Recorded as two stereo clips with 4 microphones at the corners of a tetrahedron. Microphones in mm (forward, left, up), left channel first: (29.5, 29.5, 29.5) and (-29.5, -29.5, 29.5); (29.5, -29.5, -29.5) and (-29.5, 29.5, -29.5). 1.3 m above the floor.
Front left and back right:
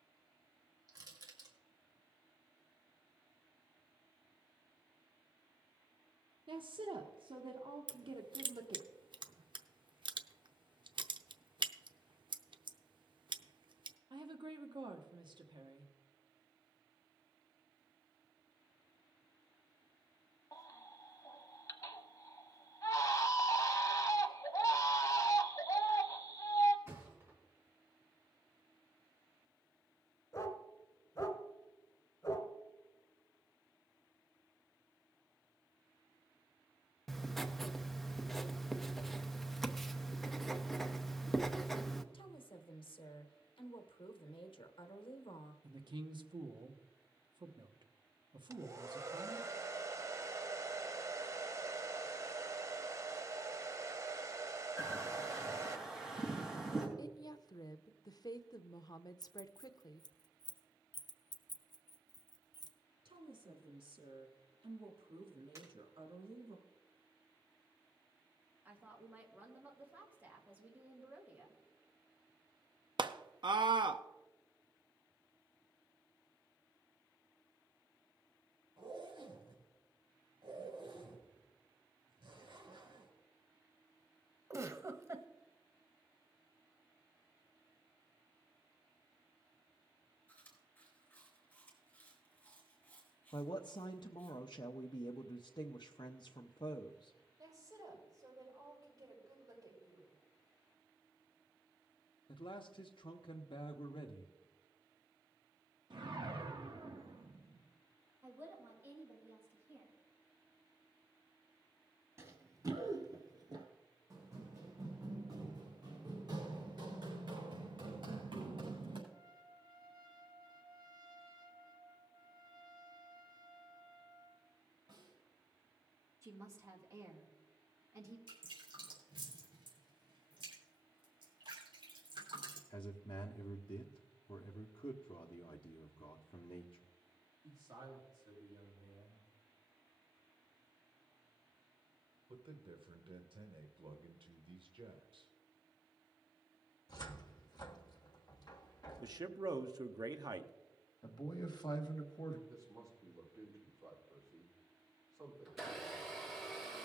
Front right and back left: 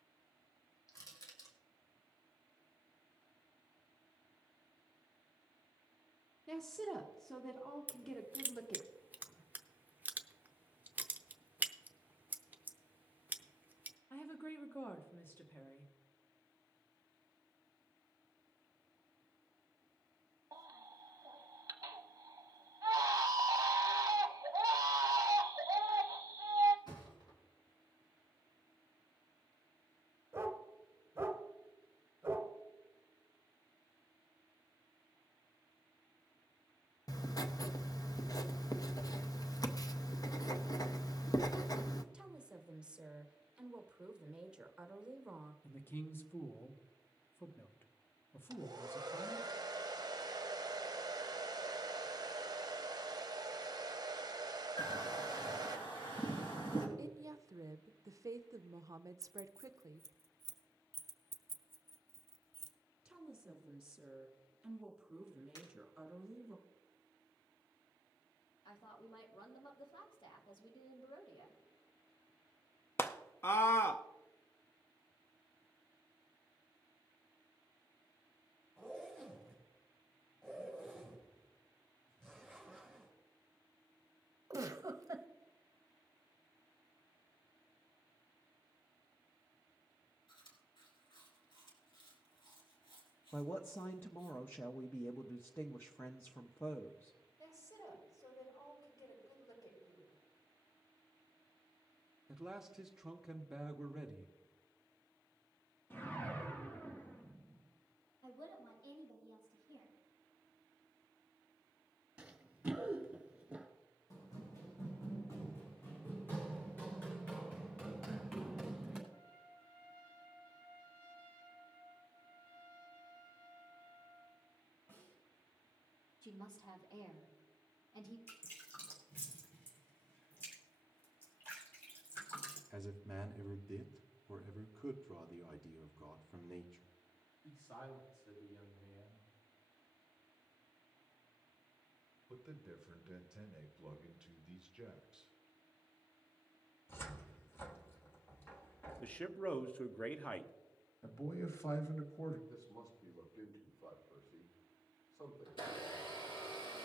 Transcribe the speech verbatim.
Now sit up so that all can get a good look at it. I have a great regard for Mister Perry. Sir, and will prove the major utterly wrong. And the king's fool, footnote, a fool is a kind. In Yathrib, the faith of Muhammad spread quickly. Tell us of them, sir, and we'll prove the major utterly wrong. I thought we might run them up the Flagstaff as we do in Barodia. Ah! By what sign tomorrow shall we be able to distinguish friends from foes? Now sit up so that all can get a good look at you. At last his trunk and bag were ready. I wouldn't want anybody else to hear. She must have air, and he... As if man ever did, or ever could draw the idea of God from nature. Be silent, said the young man. Put the different antennae plug into these jacks. The ship rose to a great height. A boy of five and a quarter. This must be looked into, thought Percy. Something.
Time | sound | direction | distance
0.9 | crushing | 95° right | 1.9 m
6.5 | a woman speaking | 130° right | 0.9 m
7.9 | crushing | 155° right | 0.6 m
14.1 | a woman speaking | 110° right | 1.2 m
20.5 | a baby crying | 90° left | 0.9 m
26.9 | a thud | 75° right | 3.5 m
30.3 | a dog barking | 80° left | 1.4 m
37.1 | writing | 40° right | 0.7 m
42.1 | a woman speaking | 55° left | 1.0 m
45.6 | a man speaking | 110° right | 1.0 m
48.5 | a hair dryer | 175° left | 0.7 m
54.8 | a bird | 50° right | 3.5 m
57.0 | a woman speaking | 85° left | 0.5 m
59.2 | keys jangling | 75° left | 1.2 m
63.0 | a woman speaking | 145° right | 2.5 m
65.5 | breaking glass | 80° right | 4.5 m
68.7 | a woman speaking | 65° right | 2.5 m
73.0 | a scream | 105° right | 0.5 m
78.8 | a zipper | 130° right | 4 m
84.5 | a giggle | straight behind | 0.8 m
90.3 | chewing | 25° right | 3.5 m
93.3 | a woman speaking | 15° left | 0.6 m
97.4 | a woman speaking | 90° right | 7 m
102.3 | a man speaking | 50° left | 0.8 m
105.9 | a whoosh | 110° right | 1.2 m
108.2 | a woman speaking | 70° right | 6.5 m
112.2 | running footsteps | 160° right | 1.6 m
114.1 | running footsteps | 90° right | 3.5 m
119.1 | a trumpet | 110° right | 3 m
124.9 | a snare drum | 110° right | 5.5 m
126.2 | a woman speaking | 85° right | 2.5 m
128.3 | dripping | 115° right | 3 m
132.7 | a man speaking | 45° left | 0.9 m
137.4 | a man speaking | 100° right | 3 m
142.3 | a man speaking | 145° right | 1.0 m
146.9 | a cupboard door | 15° left | 1.2 m
149.0 | a man speaking | 115° right | 0.8 m
151.0 | a man speaking | 10° left | 1.3 m
152.5 | a man speaking | 85° right | 6 m
155.4 | a blender | 45° right | 5 m